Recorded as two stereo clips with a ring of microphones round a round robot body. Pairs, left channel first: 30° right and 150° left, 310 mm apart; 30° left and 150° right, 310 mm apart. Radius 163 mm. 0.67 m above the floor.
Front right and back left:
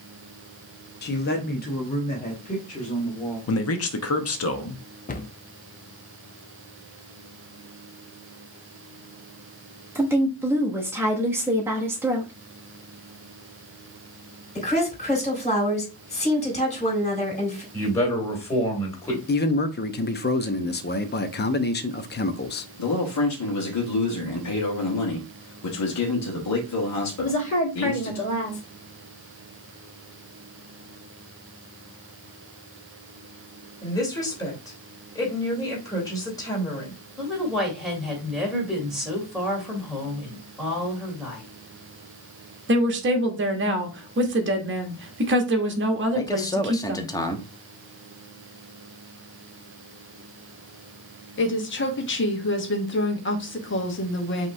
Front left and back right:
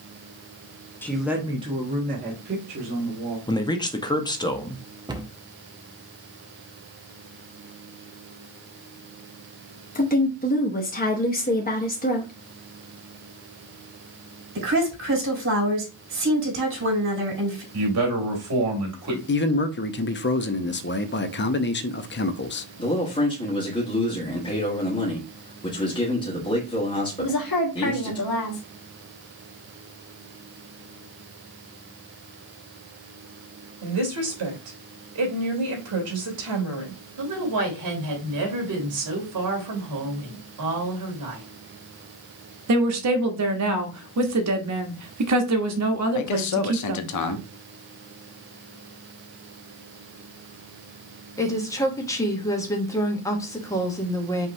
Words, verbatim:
She led me to a room that had pictures on the wall. When they reached the curbstone, something blue was tied loosely about his throat. The crisp crystal flowers seemed to touch one another and... F you better reform and quit. Even mercury can be frozen in this way by a combination of chemicals. The little Frenchman was a good loser and paid over the money, which was given to the Blakeville Hospital. It was a hard party at the last. In this respect, it nearly approaches the Tamarin. The little white hen had never been so far from home in all her life. They were stabled there now with the dead men because there was no other I place so, to keep them. Tom. It is Chokichi who has been throwing obstacles in the way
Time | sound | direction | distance
1.0 | a woman speaking | 50° right | 0.9 m
3.5 | a man speaking | 40° right | 0.8 m
5.1 | a cupboard door | 80° right | 0.7 m
9.9 | a woman speaking | 70° left | 0.9 m
14.6 | a woman speaking | 100° right | 3 m
17.7 | a man speaking | 110° right | 3 m
19.3 | a man speaking | 5° left | 0.6 m
22.8 | a man speaking | 45° right | 1.3 m
27.2 | a woman speaking | 15° left | 1.9 m
33.8 | a woman speaking | 110° right | 2.5 m
37.2 | a woman speaking | 120° right | 2.5 m
42.7 | a woman speaking | 165° right | 1.1 m
46.1 | a man speaking | 45° left | 0.9 m
51.4 | a woman speaking | 45° right | 1.3 m